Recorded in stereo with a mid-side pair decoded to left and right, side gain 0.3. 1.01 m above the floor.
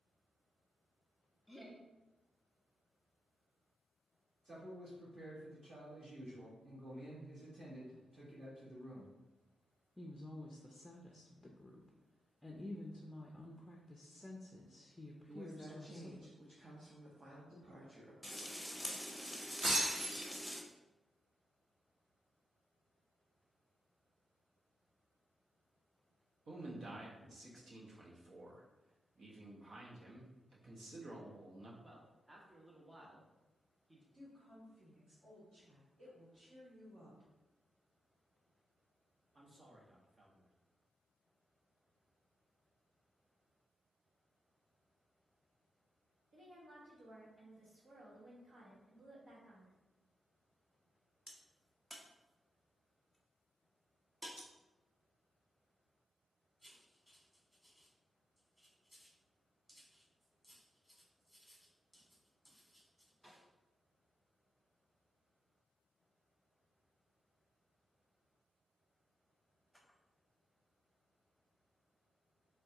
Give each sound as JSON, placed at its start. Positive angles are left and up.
{"t": 1.5, "sound": "laughter", "azimuth_deg": 5, "distance_m": 1.6}
{"t": 4.5, "sound": "a man speaking", "azimuth_deg": -30, "distance_m": 1.7}
{"t": 10.0, "sound": "a woman speaking", "azimuth_deg": 20, "distance_m": 0.5}
{"t": 15.3, "sound": "a woman speaking", "azimuth_deg": -40, "distance_m": 1.0}
{"t": 18.2, "sound": "frying", "azimuth_deg": 15, "distance_m": 0.8}
{"t": 19.6, "sound": "breaking glass", "azimuth_deg": -55, "distance_m": 0.9}
{"t": 26.5, "sound": "a man speaking", "azimuth_deg": -60, "distance_m": 0.9}
{"t": 31.8, "sound": "a man speaking", "azimuth_deg": -25, "distance_m": 1.0}
{"t": 34.1, "sound": "a woman speaking", "azimuth_deg": -50, "distance_m": 1.8}
{"t": 39.4, "sound": "a man speaking", "azimuth_deg": -50, "distance_m": 1.1}
{"t": 46.3, "sound": "a woman speaking", "azimuth_deg": -65, "distance_m": 1.3}
{"t": 51.3, "sound": "a crack", "azimuth_deg": -25, "distance_m": 0.8}
{"t": 56.6, "sound": "writing", "azimuth_deg": 0, "distance_m": 1.6}
{"t": 63.2, "sound": "a snare drum", "azimuth_deg": -45, "distance_m": 1.6}
{"t": 69.7, "sound": "a camera shutter", "azimuth_deg": -5, "distance_m": 1.4}